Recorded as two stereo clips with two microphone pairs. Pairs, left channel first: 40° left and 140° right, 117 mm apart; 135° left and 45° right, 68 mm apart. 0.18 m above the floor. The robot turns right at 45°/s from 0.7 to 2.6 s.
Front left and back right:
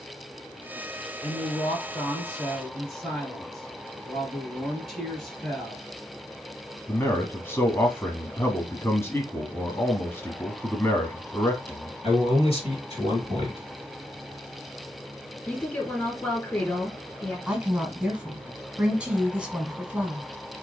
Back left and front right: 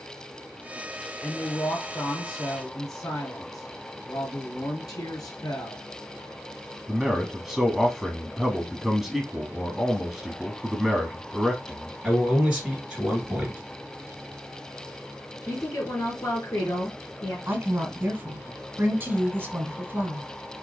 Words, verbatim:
And they walked on so in silence, while the warm tears fell. The merit of so offering a pebble becomes equal, or almost equal, to the merit of erecting. I will only speak to one point. You think it went off well, Creedle? Yes. I cannot, therefore, bring to you this wonderful flower.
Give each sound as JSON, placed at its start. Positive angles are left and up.
{"t": 1.2, "sound": "a woman speaking", "azimuth_deg": 65, "distance_m": 2.5}
{"t": 6.9, "sound": "a man speaking", "azimuth_deg": 35, "distance_m": 1.0}
{"t": 12.0, "sound": "a man speaking", "azimuth_deg": 35, "distance_m": 2.5}
{"t": 15.5, "sound": "a woman speaking", "azimuth_deg": 115, "distance_m": 3.0}
{"t": 17.5, "sound": "a woman speaking", "azimuth_deg": -65, "distance_m": 1.2}